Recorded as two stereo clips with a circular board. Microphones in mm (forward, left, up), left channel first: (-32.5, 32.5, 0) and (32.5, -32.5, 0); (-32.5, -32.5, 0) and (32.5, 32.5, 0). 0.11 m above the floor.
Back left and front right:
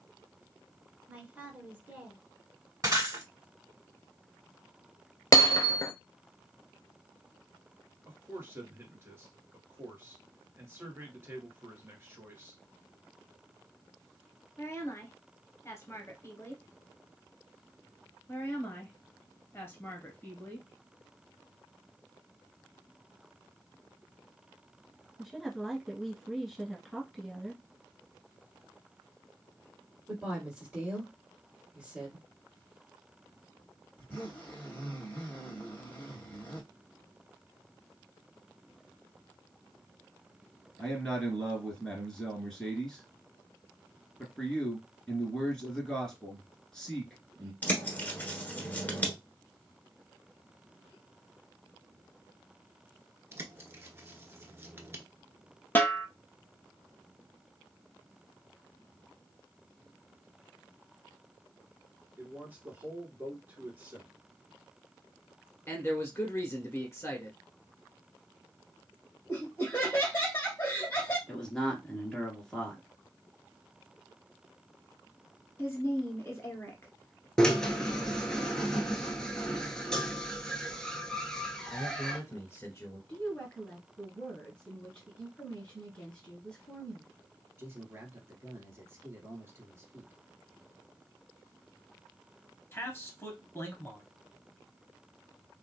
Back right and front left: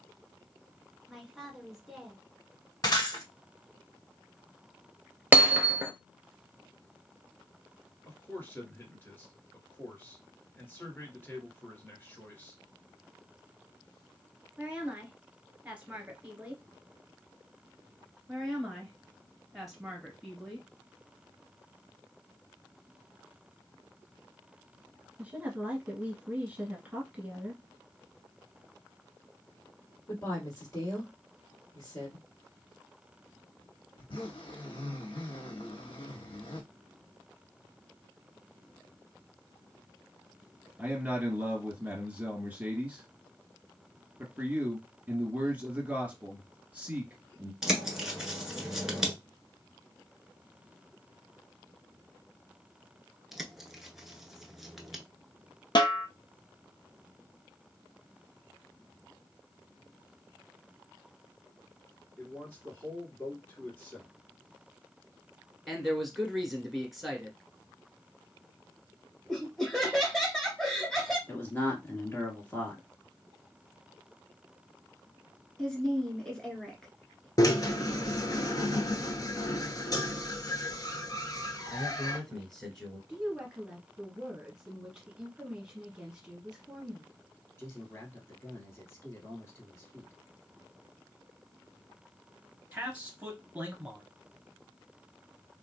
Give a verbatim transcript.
My father is dead. Of course, said the hypnotist. Of course. And surveyed the table for his next choice. Where am I? Asked Margaret feebly. Where am I? Asked Margaret feebly. I should have liked that we three should have talked together. Goodbye, Missus Dale, he said. I am not in love with Mademoiselle Mercedes, but for you, in the words of the gospel, seek and... It wants the whole boat to itself. And there was good reason to be excited. It was not an endurable thought. His name is Eric. I have him with me, said Joel. Do you recollect the words in which the information against you was formulated? Jason wrapped up the gun as it skidded almost to his feet. Half-foot blank model.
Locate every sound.
1.1 s a man speaking: 35° right, 1.2 m
2.8 s breaking glass: 95° right, 1.6 m
5.3 s hammering: 105° left, 0.8 m
8.1 s a man speaking: 80° right, 1.7 m
14.6 s a woman speaking: 115° left, 1.3 m
18.3 s a woman speaking: 125° left, 1.8 m
25.2 s a woman speaking: 40° left, 1.2 m
30.1 s a woman speaking: 105° right, 2.0 m
34.0 s a zipper: 155° right, 1.4 m
40.8 s a man speaking: 70° left, 1.8 m
47.6 s a bird: 120° left, 1.0 m
53.3 s a bird: 35° right, 0.7 m
55.8 s a snare drum: 155° right, 0.8 m
62.2 s a man speaking: 90° right, 1.7 m
65.7 s a man speaking: 135° left, 1.3 m
69.3 s laughter: 145° left, 1.7 m
71.3 s a man speaking: 155° right, 1.6 m
75.6 s a woman speaking: 150° left, 1.2 m
77.4 s a drill: 145° right, 0.7 m
81.7 s a man speaking: 145° left, 1.8 m
83.1 s a woman speaking: 100° left, 1.5 m
87.6 s a man speaking: 90° right, 1.5 m
92.7 s a man speaking: 105° left, 1.3 m